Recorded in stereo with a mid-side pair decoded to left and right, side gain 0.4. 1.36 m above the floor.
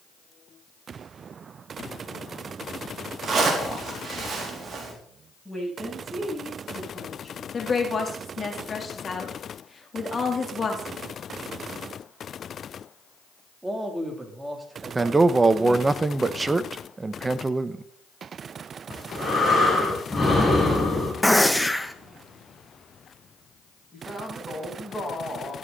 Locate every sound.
3.2 s a zipper: 50° right, 3.5 m
5.5 s a woman speaking: 5° right, 9 m
7.5 s a woman speaking: 40° left, 3.5 m
13.6 s a man speaking: 20° right, 3 m
14.9 s a man speaking: 25° right, 0.9 m
18.9 s breathing: 10° left, 6 m
21.2 s a gunshot: 5° left, 1.0 m
23.9 s a man speaking: 5° left, 8.5 m